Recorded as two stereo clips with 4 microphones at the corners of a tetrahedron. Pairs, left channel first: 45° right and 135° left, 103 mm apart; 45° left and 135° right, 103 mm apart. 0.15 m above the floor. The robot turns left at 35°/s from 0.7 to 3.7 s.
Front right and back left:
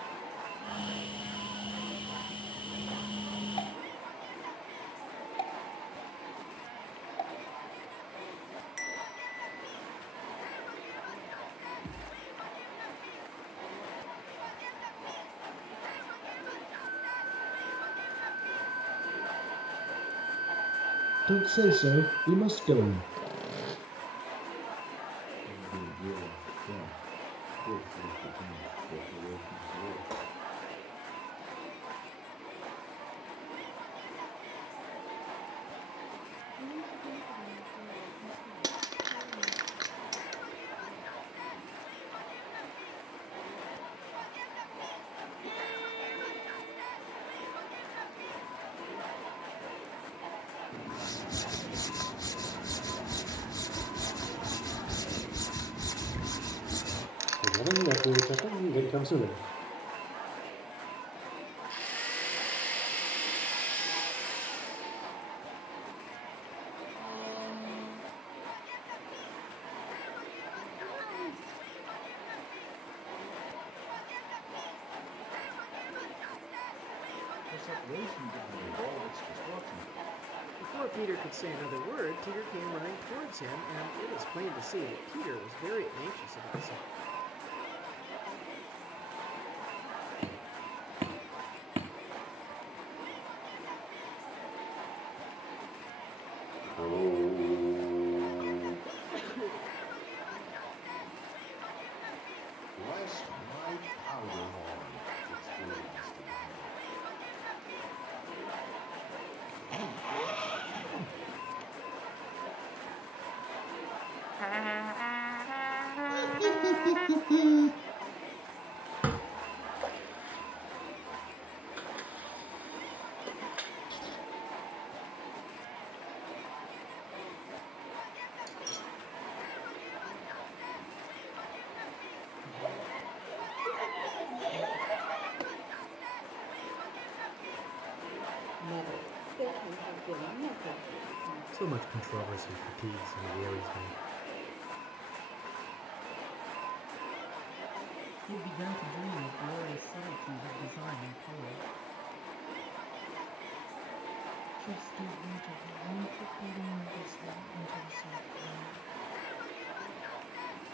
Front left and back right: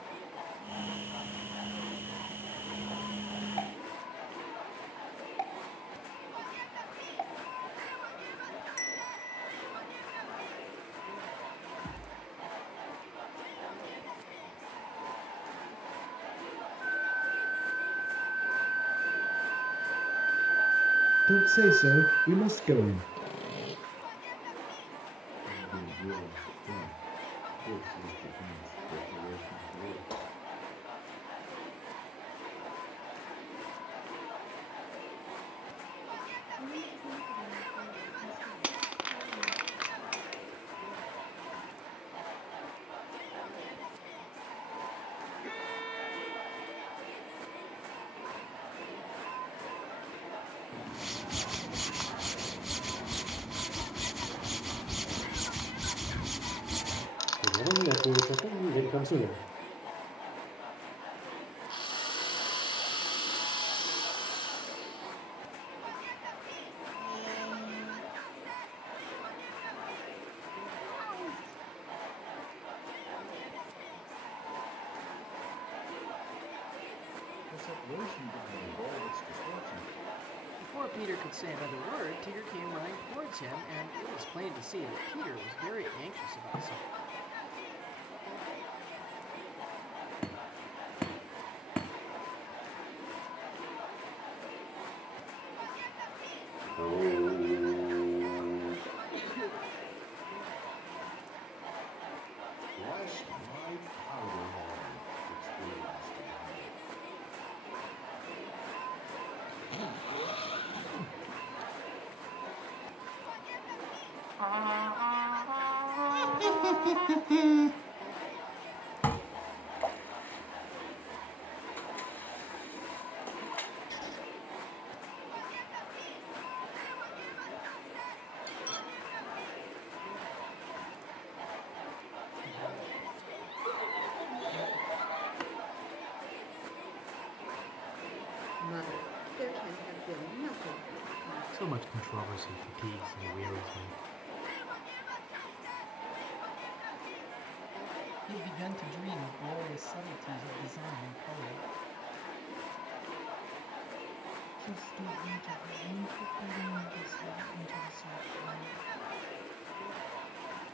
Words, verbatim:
Don't say so. We must go in. Gimana nih aku cakap ni gak di-cancel lah. The separation didn't involve its destruction. Before Peter could say another word, Teeter came running towards him, and it was plain to see that Peter was very anxious about something. Bless my powder horn, exploded Mister Banana. Mother, there can have been nothing here between us. So much controversy fatigues and wearies me. He had begun to dream of glorious subtleties of design and color. Tristan entered the wonderful balloon vessel into the soft air.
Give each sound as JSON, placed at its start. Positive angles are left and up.
{"t": 3.6, "sound": "a pop", "azimuth_deg": 0, "distance_m": 3.0}
{"t": 8.8, "sound": "a bell", "azimuth_deg": 55, "distance_m": 0.7}
{"t": 11.8, "sound": "a thud", "azimuth_deg": 105, "distance_m": 8.0}
{"t": 16.8, "sound": "a flute", "azimuth_deg": 140, "distance_m": 0.7}
{"t": 21.3, "sound": "a man speaking", "azimuth_deg": 155, "distance_m": 4.5}
{"t": 23.2, "sound": "sawing", "azimuth_deg": 35, "distance_m": 2.5}
{"t": 25.5, "sound": "a man speaking", "azimuth_deg": 65, "distance_m": 8.0}
{"t": 30.1, "sound": "a gunshot", "azimuth_deg": 85, "distance_m": 8.0}
{"t": 36.6, "sound": "a woman speaking", "azimuth_deg": 160, "distance_m": 3.5}
{"t": 38.6, "sound": "crushing", "azimuth_deg": 155, "distance_m": 0.7}
{"t": 45.4, "sound": "a violin", "azimuth_deg": -35, "distance_m": 5.0}
{"t": 50.7, "sound": "a whoosh", "azimuth_deg": -50, "distance_m": 0.7}
{"t": 56.1, "sound": "ticking", "azimuth_deg": 85, "distance_m": 0.7}
{"t": 57.4, "sound": "a man speaking", "azimuth_deg": -5, "distance_m": 3.5}
{"t": 61.7, "sound": "a drill", "azimuth_deg": 30, "distance_m": 1.9}
{"t": 67.0, "sound": "a blender", "azimuth_deg": 65, "distance_m": 1.3}
{"t": 70.8, "sound": "a child speaking", "azimuth_deg": 125, "distance_m": 1.1}
{"t": 77.5, "sound": "a man speaking", "azimuth_deg": 90, "distance_m": 3.5}
{"t": 80.6, "sound": "a man speaking", "azimuth_deg": 155, "distance_m": 1.2}
{"t": 86.5, "sound": "knocking", "azimuth_deg": 40, "distance_m": 0.9}
{"t": 90.2, "sound": "hammering", "azimuth_deg": 125, "distance_m": 3.0}
{"t": 96.7, "sound": "singing", "azimuth_deg": 5, "distance_m": 4.5}
{"t": 98.8, "sound": "a sneeze", "azimuth_deg": 40, "distance_m": 2.5}
{"t": 102.8, "sound": "a man speaking", "azimuth_deg": 5, "distance_m": 4.5}
{"t": 109.5, "sound": "a zipper", "azimuth_deg": 35, "distance_m": 0.8}
{"t": 114.4, "sound": "a trumpet", "azimuth_deg": -120, "distance_m": 0.9}
{"t": 116.1, "sound": "laughter", "azimuth_deg": -50, "distance_m": 2.0}
{"t": 119.0, "sound": "dishes clattering", "azimuth_deg": 90, "distance_m": 0.7}
{"t": 123.9, "sound": "writing", "azimuth_deg": -5, "distance_m": 2.0}
{"t": 128.5, "sound": "cutlery clinking", "azimuth_deg": -70, "distance_m": 0.7}
{"t": 132.4, "sound": "a giggle", "azimuth_deg": 40, "distance_m": 2.0}
{"t": 135.4, "sound": "chopping", "azimuth_deg": 125, "distance_m": 0.9}
{"t": 138.6, "sound": "a woman speaking", "azimuth_deg": 140, "distance_m": 3.0}
{"t": 141.5, "sound": "a man speaking", "azimuth_deg": 155, "distance_m": 1.3}
{"t": 148.3, "sound": "a man speaking", "azimuth_deg": -65, "distance_m": 1.7}
{"t": 154.6, "sound": "a woman speaking", "azimuth_deg": 60, "distance_m": 2.0}